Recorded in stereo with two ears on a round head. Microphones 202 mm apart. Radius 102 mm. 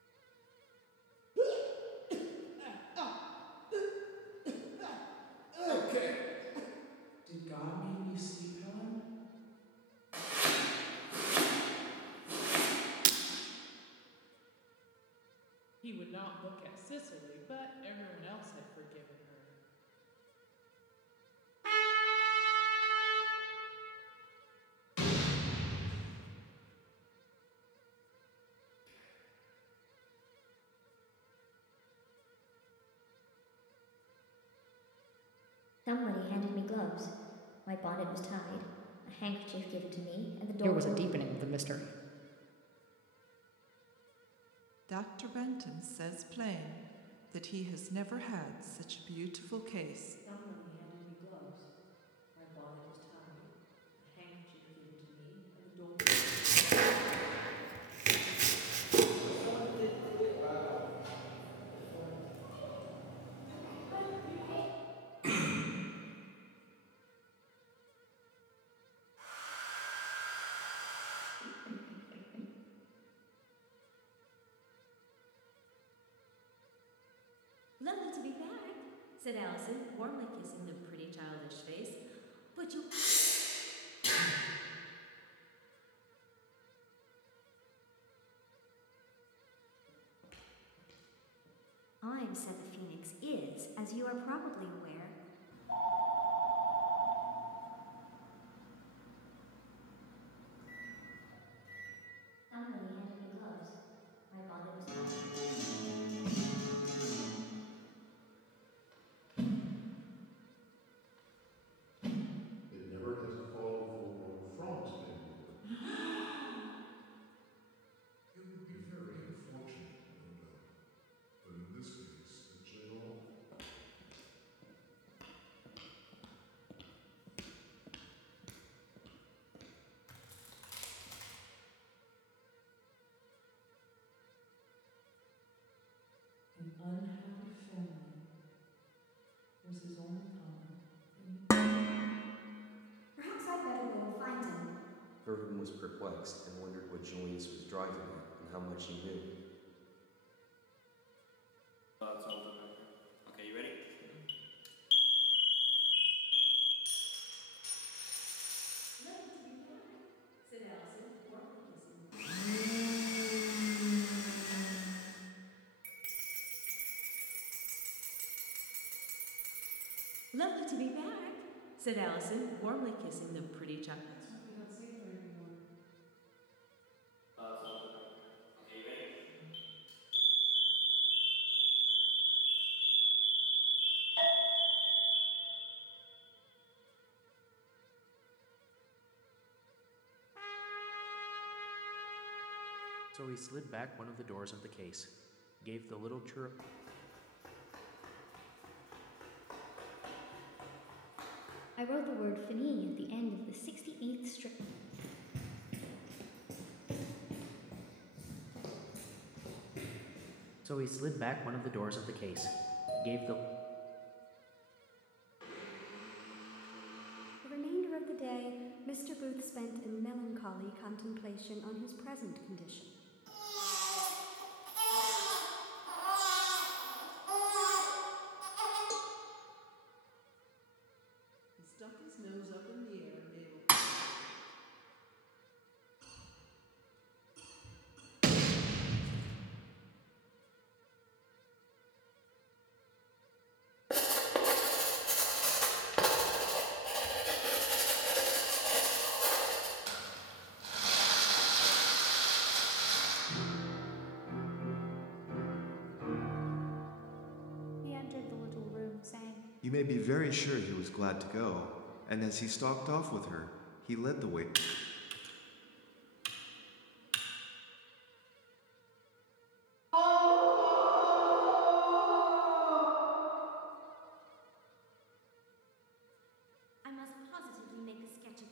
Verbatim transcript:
Okay. Did God make me sleep, Helen? He would not look at Cicely, but everyone else had forgiven her. Somebody handed me gloves. My bonnet was tied, a handkerchief given to me, and the door... There was a deepening of the mystery. Doctor Benton says plain that he has never had such a beautiful case. Somebody handed me gloves. My bonnet was tied, a handkerchief given to me, and the door... Lovely to be back, said Allison, warmly kissing the pretty childish face. But you... I'm Seth the Phoenix is, as you are probably aware, somebody handed me gloves. My bonnet was tied. An unhappy family was his only comment. Perhaps I'd better go and find him. Irvin was perplexed and wondered what Julius was driving at and how much he knew. Thoughts over. Okay, you ready? Lovely to be back, said Allison, warmly kissing. Lovely to be back, said Allison, warmly kissing the pretty child. That's what we don't say for anymore. Uh, so, okay, you ready? So he slid back one of the doors of the case, gave the little chirp. I wrote the word Fini at the end of the sixty-eighth strip. So he slid back one of the doors of the case, gave the... The remainder of the day, Mister Booth spent in melancholy contemplation on his present condition. Stuck his nose up in the air and able. He entered the little room, saying, "You may be very sure he was glad to go." And as he stalked off with her, he led the way. I must positively make a sketch of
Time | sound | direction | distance
1.4 | a shout | 30° right (ahead or behind) | 0.9 m
5.7 | a man speaking | 25° left (ahead or behind) | 1.6 m
7.3 | a woman speaking | 35° left (ahead or behind) | 4.5 m
10.1 | chopping | 10° right (ahead or behind) | 1.9 m
13.1 | breaking glass | 40° right (ahead or behind) | 0.8 m
15.8 | a woman speaking | 30° left (ahead or behind) | 1.2 m
21.6 | a trumpet | 55° right (ahead or behind) | 1.8 m
25.0 | an explosion | 85° left | 3 m
28.9 | whispering | 20° left (ahead or behind) | 3 m
35.9 | a woman speaking | 35° left (ahead or behind) | 1.1 m
40.6 | a man speaking | 35° right (ahead or behind) | 0.6 m
44.9 | a woman speaking | 70° right (ahead or behind) | 0.7 m
50.2 | a woman speaking | 35° left (ahead or behind) | 2 m
56.0 | chopping | 35° right (ahead or behind) | 0.7 m
59.2 | a microwave | 75° left (ahead or behind) | 3 m
65.2 | throat clearing | 25° right (ahead or behind) | 1.8 m
69.2 | a hair dryer | 50° right (ahead or behind) | 3.5 m
71.4 | knocking | 20° left (ahead or behind) | 3 m
77.8 | a woman speaking | 70° right (ahead or behind) | 1.4 m
82.9 | breathing | 30° left (ahead or behind) | 3 m
89.9 | footsteps | 50° left (ahead or behind) | 3 m
92.0 | a woman speaking | 75° left (ahead or behind) | 1.0 m
95.5 | a phone ringing | 60° left (ahead or behind) | 1.2 m
100.3 | a microwave | 75° left (ahead or behind) | 4.5 m
102.5 | a woman speaking | 85° left | 5 m
104.9 | a guitar | 35° left (ahead or behind) | 2.5 m
106.2 | a whoosh | 5° right (ahead or behind) | 2.0 m
112.7 | a man speaking | 35° left (ahead or behind) | 3.5 m
115.6 | a gasp | 15° left (ahead or behind) | 3.5 m
118.3 | a man speaking | 50° right (ahead or behind) | 3.5 m
123.2 | footsteps | 40° left (ahead or behind) | 4 m
130.1 | tearing paper | 15° left (ahead or behind) | 1.6 m
136.5 | a woman speaking | 25° left (ahead or behind) | 3 m
141.5 | dishes clattering | 15° left (ahead or behind) | 0.8 m
143.2 | a woman speaking | 50° left (ahead or behind) | 2.5 m
145.3 | a man speaking | 15° right (ahead or behind) | 1.3 m
152.0 | an alarm | 65° left (ahead or behind) | 0.9 m
156.8 | a dropped coin | 50° left (ahead or behind) | 4 m
159.0 | a woman speaking | 50° left (ahead or behind) | 3.5 m
162.1 | a blender | 75° left (ahead or behind) | 0.8 m
165.8 | cutlery clinking | 60° right (ahead or behind) | 2.0 m
170.3 | a woman speaking | 70° right (ahead or behind) | 1.1 m
174.1 | a woman speaking | 15° left (ahead or behind) | 4 m
177.4 | an alarm | 70° left (ahead or behind) | 4.5 m
184.2 | a bell | 45° left (ahead or behind) | 2.5 m
190.3 | a trumpet | 10° left (ahead or behind) | 1.0 m
193.1 | a man speaking | 5° right (ahead or behind) | 0.5 m
196.6 | running footsteps | 15° left (ahead or behind) | 2.5 m
201.8 | a woman speaking | 30° left (ahead or behind) | 0.7 m
204.6 | running footsteps | 65° right (ahead or behind) | 2 m
210.7 | a man speaking | 5° right (ahead or behind) | 0.6 m
212.4 | a doorbell | 20° right (ahead or behind) | 3 m
215.4 | a blender | 20° left (ahead or behind) | 3 m
217.4 | a woman speaking | 5° left (ahead or behind) | 0.9 m
223.3 | a baby crying | 70° right (ahead or behind) | 3 m
228.9 | a cowbell | 15° left (ahead or behind) | 0.7 m
231.6 | a woman speaking | 25° right (ahead or behind) | 1.3 m
233.7 | a thud | 10° right (ahead or behind) | 0.9 m
236.0 | a cough | 75° right (ahead or behind) | 3 m
238.2 | an explosion | 40° right (ahead or behind) | 0.9 m
243.9 | writing | centre (ahead or behind) | 1.4 m
249.9 | crumpling | 30° right (ahead or behind) | 1.4 m
253.3 | a piano | 10° right (ahead or behind) | 4 m
257.8 | a woman speaking | 10° left (ahead or behind) | 0.7 m
259.6 | a man speaking | 55° left (ahead or behind) | 0.5 m
264.6 | typing on a keyboard | 70° right (ahead or behind) | 1.0 m
269.9 | a scream | 20° right (ahead or behind) | 0.9 m
276.8 | a woman speaking | 55° right (ahead or behind) | 1.3 m